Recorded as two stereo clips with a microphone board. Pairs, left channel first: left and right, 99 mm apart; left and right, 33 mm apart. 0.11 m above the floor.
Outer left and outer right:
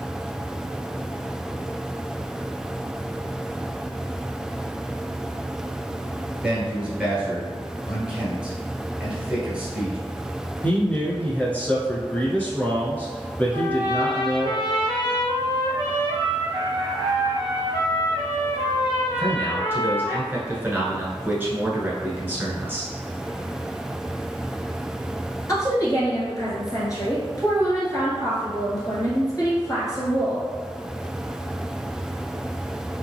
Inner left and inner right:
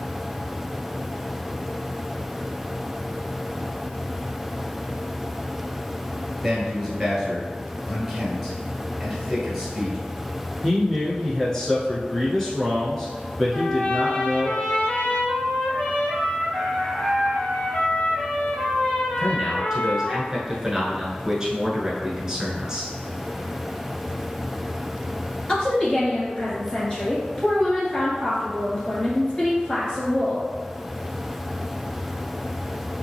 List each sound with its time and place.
6.4 s a man speaking: 10° right (ahead or behind), 1.9 m
10.6 s a man speaking: 15° left (ahead or behind), 1.1 m
13.5 s a trumpet: 45° left (ahead or behind), 1.3 m
19.2 s a man speaking: 20° right (ahead or behind), 1.1 m
25.5 s a woman speaking: 35° left (ahead or behind), 1.5 m